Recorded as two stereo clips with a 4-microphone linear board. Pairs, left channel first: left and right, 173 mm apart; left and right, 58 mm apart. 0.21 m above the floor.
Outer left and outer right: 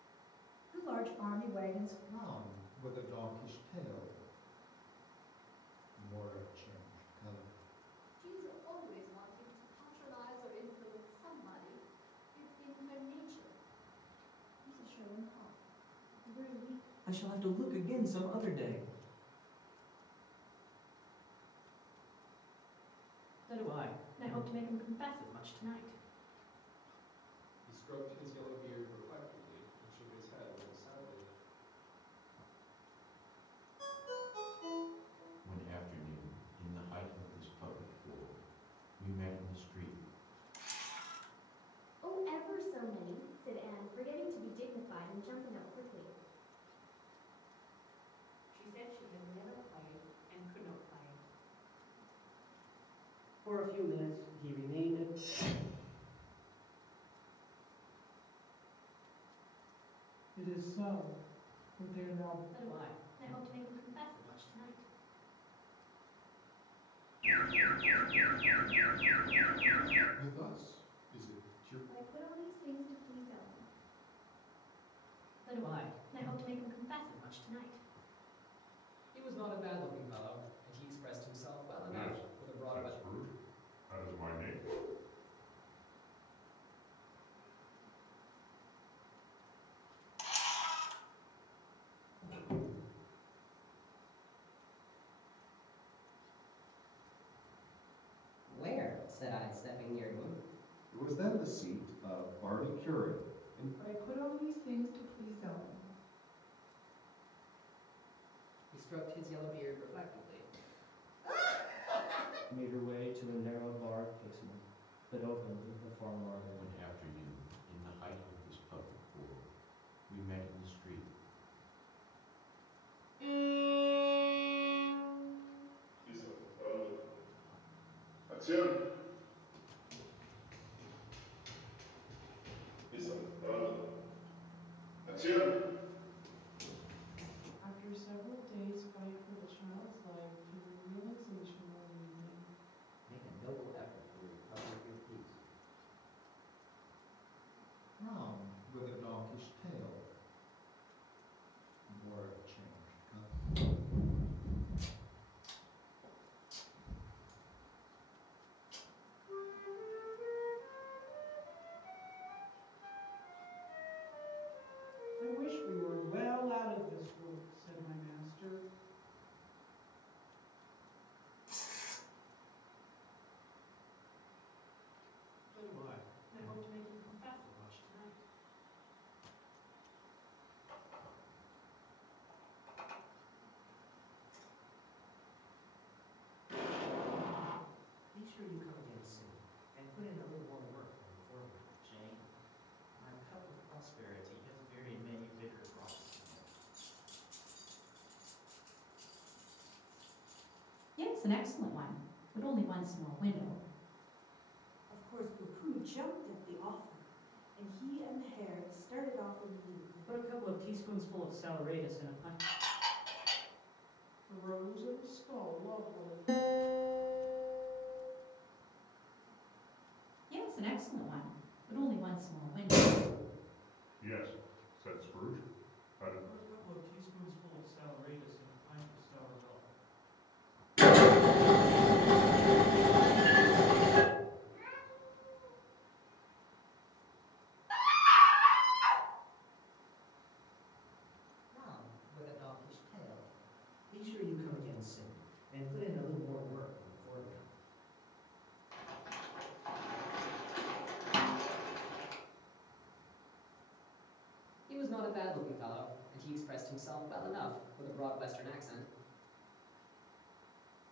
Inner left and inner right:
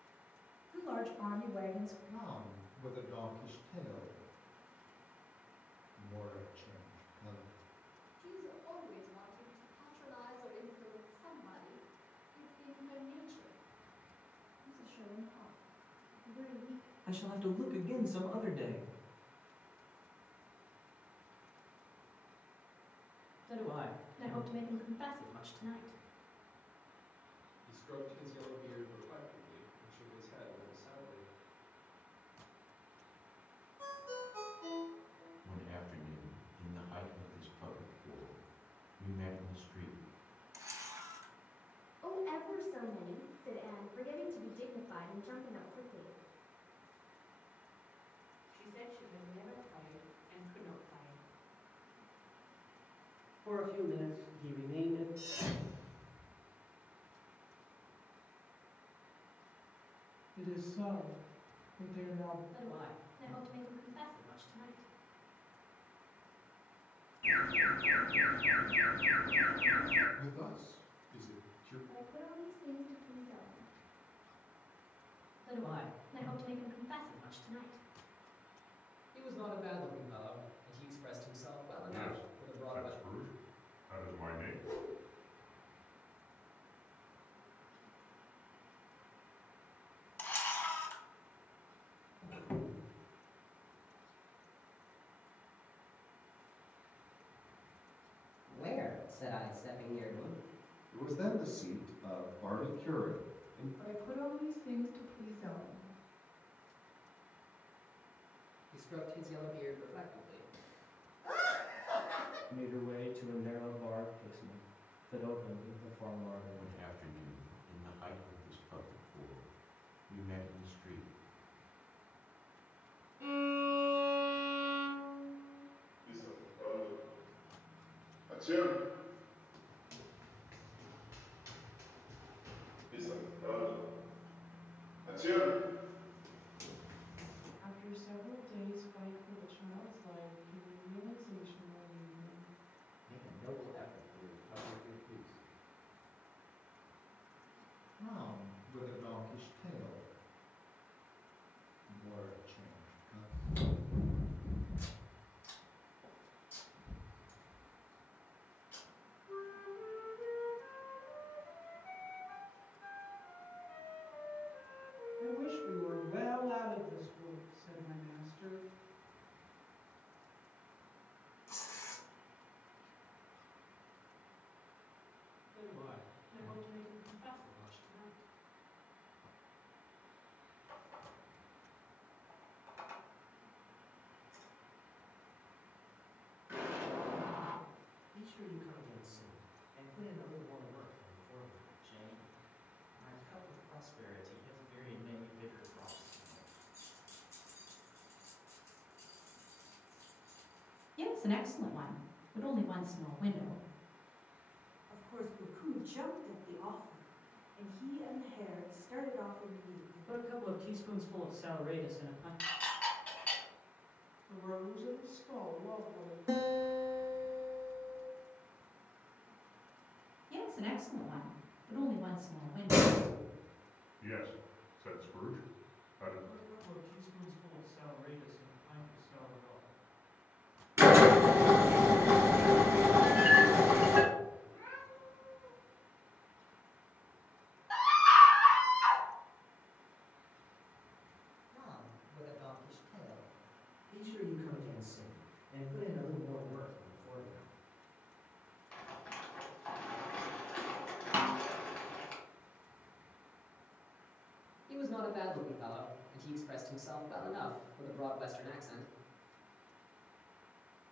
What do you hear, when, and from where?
0.7 s a woman speaking: 10° left (ahead or behind), 1.2 m
2.1 s a man speaking: 25° left (ahead or behind), 1.6 m
8.2 s a woman speaking: 15° left (ahead or behind), 1.5 m
14.7 s a woman speaking: 30° right (ahead or behind), 1.5 m
17.1 s a man speaking: 20° right (ahead or behind), 1.1 m
23.5 s a woman speaking: 10° right (ahead or behind), 1.1 m
27.7 s a man speaking: 20° left (ahead or behind), 1.8 m
33.8 s a ringtone: 45° right (ahead or behind), 0.8 m
35.4 s a man speaking: 25° right (ahead or behind), 1.8 m
40.5 s a camera shutter: 70° right (ahead or behind), 0.6 m
42.0 s a woman speaking: 40° left (ahead or behind), 1.5 m
48.5 s a woman speaking: 15° left (ahead or behind), 1.7 m
53.5 s a man speaking: 20° right (ahead or behind), 1.2 m
55.2 s a thud: 65° right (ahead or behind), 1.4 m
60.4 s a woman speaking: 15° left (ahead or behind), 1.0 m
62.5 s a woman speaking: 5° right (ahead or behind), 1.2 m
67.2 s an alarm: 45° left (ahead or behind), 1.1 m
70.2 s a man speaking: 35° left (ahead or behind), 1.6 m
71.9 s a woman speaking: 40° right (ahead or behind), 1.3 m
75.5 s a woman speaking: centre (ahead or behind), 1.1 m
79.1 s a man speaking: centre (ahead or behind), 1.4 m
81.9 s a man speaking: 35° right (ahead or behind), 1.9 m
84.6 s a whoosh: 65° left (ahead or behind), 1.2 m
90.2 s a camera shutter: 40° left (ahead or behind), 0.6 m
92.2 s a squeak: 30° left (ahead or behind), 0.6 m
98.5 s a man speaking: 35° left (ahead or behind), 1.7 m
100.9 s a man speaking: 15° left (ahead or behind), 1.0 m
103.8 s a woman speaking: 35° left (ahead or behind), 1.6 m
108.7 s a man speaking: 10° right (ahead or behind), 1.4 m
110.5 s laughter: 35° left (ahead or behind), 1.9 m
112.5 s a man speaking: 30° left (ahead or behind), 1.2 m
116.5 s a man speaking: 30° right (ahead or behind), 1.4 m
123.2 s a violin: 55° right (ahead or behind), 0.9 m
126.1 s running footsteps: 65° left (ahead or behind), 1.2 m; by 132.8 s 80° right, 2.5 m
132.9 s running footsteps: 25° right (ahead or behind), 0.8 m; by 137.5 s 70° right (ahead or behind), 2.5 m
137.6 s a woman speaking: 30° left (ahead or behind), 1.4 m
143.1 s a man speaking: 30° left (ahead or behind), 1.4 m
144.6 s crushing: 25° left (ahead or behind), 1.8 m
148.0 s a man speaking: 30° left (ahead or behind), 1.7 m
153.3 s chewing: 40° left (ahead or behind), 1.7 m
159.3 s a flute: 45° left (ahead or behind), 1.4 m
165.2 s a woman speaking: 25° right (ahead or behind), 1.6 m
171.5 s tearing paper: 55° left (ahead or behind), 0.6 m
175.5 s a woman speaking: 5° left (ahead or behind), 1.2 m
180.7 s a running tap: 65° right (ahead or behind), 1.8 m
186.5 s an explosion: 45° right (ahead or behind), 1.3 m
188.1 s a man speaking: 15° right (ahead or behind), 1.7 m
191.8 s a woman speaking: centre (ahead or behind), 1.2 m
195.6 s keys jangling: 60° left (ahead or behind), 1.9 m
201.0 s a woman speaking: 20° left (ahead or behind), 1.0 m
204.9 s a woman speaking: 40° right (ahead or behind), 1.3 m
210.1 s a man speaking: 20° right (ahead or behind), 1.1 m
212.4 s dishes clattering: 25° left (ahead or behind), 1.0 m
214.3 s a woman speaking: 35° left (ahead or behind), 1.2 m
216.3 s a guitar: 70° right (ahead or behind), 0.8 m
220.3 s a woman speaking: 30° right (ahead or behind), 1.6 m
222.7 s a door slam: 60° right (ahead or behind), 1.8 m
224.0 s a man speaking: 25° left (ahead or behind), 1.1 m
226.3 s a man speaking: 30° left (ahead or behind), 1.9 m
230.8 s a drill: 65° right (ahead or behind), 1.7 m
233.0 s a clink: 40° right (ahead or behind), 0.7 m
234.4 s a cat meowing: 75° left (ahead or behind), 1.6 m
237.7 s a scream: 5° left (ahead or behind), 1.0 m
241.5 s a man speaking: 5° left (ahead or behind), 1.3 m
243.9 s a man speaking: 50° right (ahead or behind), 1.5 m
248.7 s a rattle: 20° left (ahead or behind), 1.4 m
251.1 s a snare drum: 45° right (ahead or behind), 0.6 m
254.7 s a man speaking: centre (ahead or behind), 1.0 m